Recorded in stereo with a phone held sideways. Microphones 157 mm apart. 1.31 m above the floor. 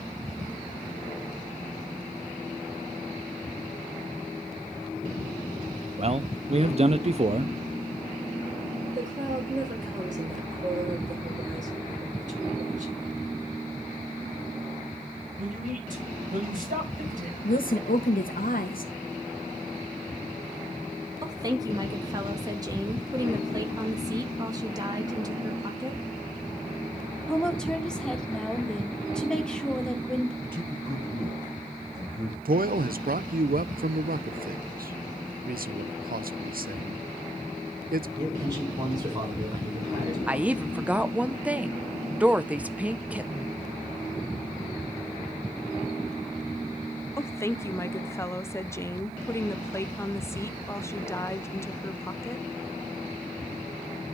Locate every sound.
6.0 s a man speaking: 45° right (ahead or behind), 0.5 m
8.9 s a woman speaking: 55° right (ahead or behind), 4.5 m
15.4 s a woman speaking: 60° right (ahead or behind), 6.5 m
17.4 s a woman speaking: 70° left (ahead or behind), 1.5 m
21.2 s a woman speaking: 25° right (ahead or behind), 1.9 m
27.3 s a woman speaking: 5° left (ahead or behind), 1.8 m
30.4 s a man speaking: 35° right (ahead or behind), 8 m
32.5 s a man speaking: 75° right (ahead or behind), 0.5 m
38.2 s a man speaking: 30° right (ahead or behind), 6.5 m
40.3 s a woman speaking: 10° right (ahead or behind), 0.7 m
47.2 s a woman speaking: 20° left (ahead or behind), 0.6 m